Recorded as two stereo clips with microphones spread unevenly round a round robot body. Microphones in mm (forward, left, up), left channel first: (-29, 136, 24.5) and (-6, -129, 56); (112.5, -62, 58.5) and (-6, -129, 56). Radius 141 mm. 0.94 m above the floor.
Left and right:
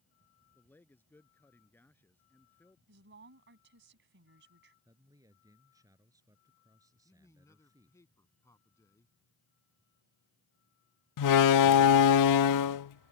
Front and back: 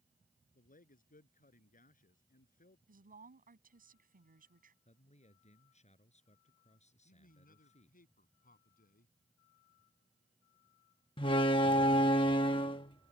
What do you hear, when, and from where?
0.6 s a man speaking: 10° left
2.9 s a woman speaking: 135° right
4.8 s a man speaking: 5° right
7.0 s a man speaking: 15° left
11.2 s a door slam: 95° left